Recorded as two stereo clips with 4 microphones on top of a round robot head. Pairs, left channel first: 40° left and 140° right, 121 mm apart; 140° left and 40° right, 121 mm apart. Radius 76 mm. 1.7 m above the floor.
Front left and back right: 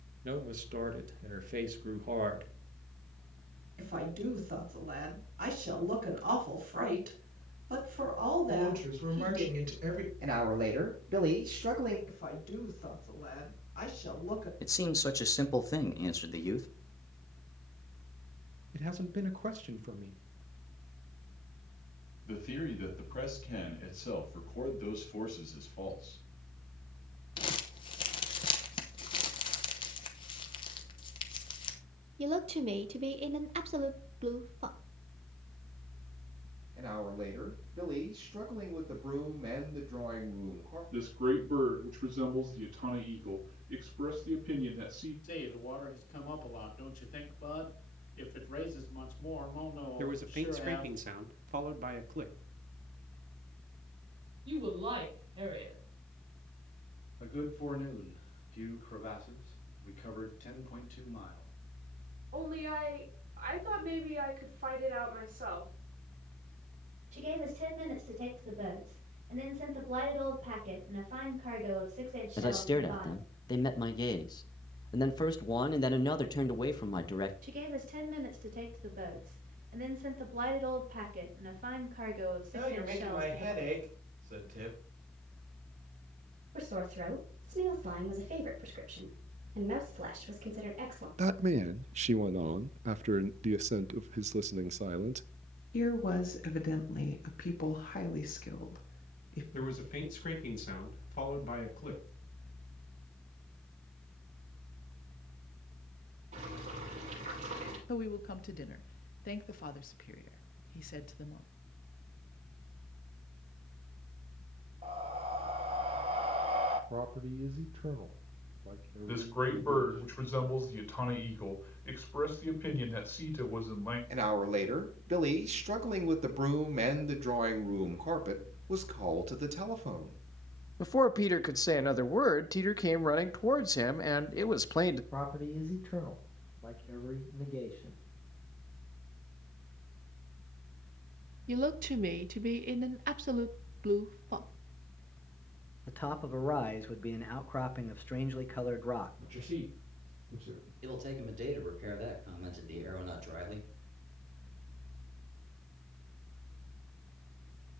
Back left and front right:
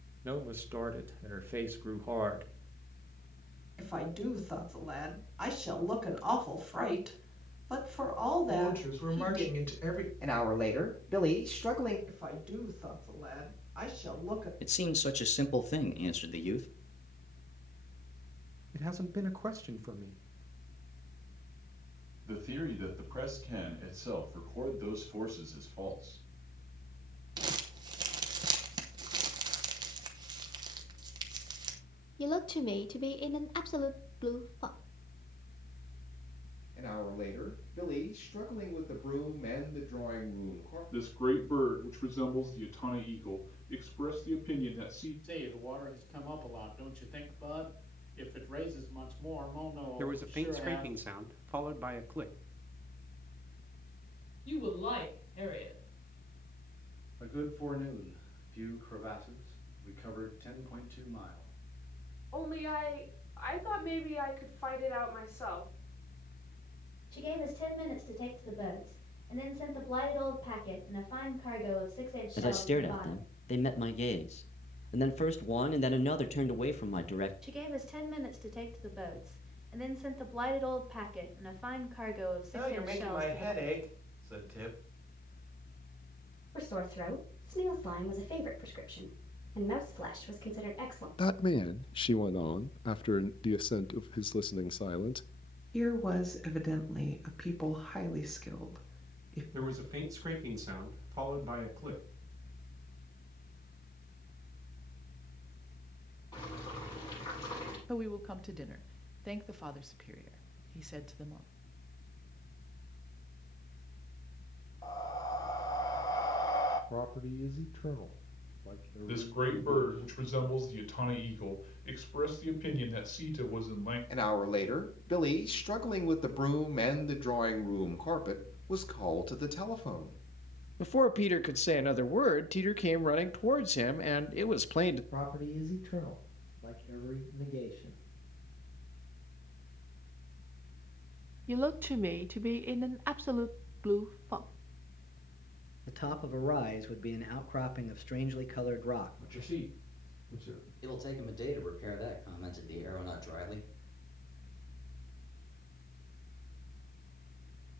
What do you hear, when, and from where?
0.2 s a man speaking: 115° right, 1.4 m
3.8 s a woman speaking: 130° right, 5.5 m
8.5 s a woman speaking: 150° right, 7.5 m
10.2 s a man speaking: 140° right, 1.7 m
12.1 s a woman speaking: 40° left, 6 m
14.6 s a man speaking: 105° left, 1.0 m
18.7 s a man speaking: 105° right, 1.2 m
22.2 s a man speaking: 25° left, 5 m
27.4 s crumpling: 5° left, 0.8 m
32.2 s a woman speaking: 175° right, 0.8 m
36.8 s a man speaking: 170° left, 2 m
40.9 s a man speaking: 155° right, 8.5 m
45.2 s a man speaking: 55° left, 6 m
50.0 s a man speaking: 115° right, 1.4 m
54.5 s a woman speaking: 175° left, 6.5 m
57.2 s a man speaking: 65° left, 4.5 m
62.3 s a woman speaking: 150° right, 8.5 m
67.1 s a woman speaking: 165° right, 7 m
72.4 s a man speaking: 100° left, 1.0 m
77.4 s a woman speaking: 125° right, 3.5 m
82.5 s a man speaking: 125° right, 4 m
86.5 s a woman speaking: 165° right, 8.5 m
91.2 s a man speaking: 170° right, 0.5 m
95.7 s a woman speaking: 50° left, 1.4 m
99.5 s a man speaking: 20° left, 6 m
106.3 s boiling: 165° right, 9 m
107.9 s a woman speaking: 45° left, 1.2 m
114.8 s breathing: 170° right, 0.8 m
116.9 s a man speaking: straight behind, 0.9 m
119.1 s a man speaking: 115° left, 3.5 m
124.1 s a man speaking: 175° right, 1.7 m
130.8 s a man speaking: 105° left, 0.7 m
135.1 s a man speaking: 120° left, 1.7 m
141.5 s a woman speaking: 115° right, 0.8 m
145.9 s a man speaking: 115° left, 1.2 m
149.2 s a man speaking: 170° right, 7 m
150.8 s a man speaking: 160° right, 3.5 m